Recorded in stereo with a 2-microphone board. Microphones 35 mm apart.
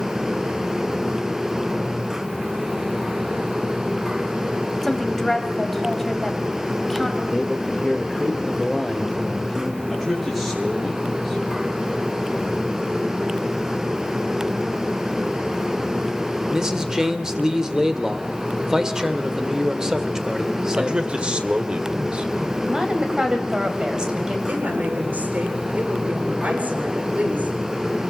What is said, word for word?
Something dreadful told her that Count... Able to hear the creaking of the line. I drifted slowly. Missus James Lees Laidlaw, Vice Chairman of the New York Suffrage Party, said... I drifted slowly. Not in the crowded thoroughfares to begin with. If I make a mistake, it will be on the right side at least.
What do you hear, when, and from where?
4.8 s a woman speaking: 10° left (ahead or behind), 2.5 m
7.3 s a man speaking: 15° left (ahead or behind), 1.6 m
9.9 s a man speaking: 5° right (ahead or behind), 9 m
16.5 s a man speaking: 15° right (ahead or behind), 1.8 m
20.8 s a man speaking: 30° right (ahead or behind), 1.7 m
22.7 s a woman speaking: 20° right (ahead or behind), 3 m
24.5 s a woman speaking: 55° right (ahead or behind), 8 m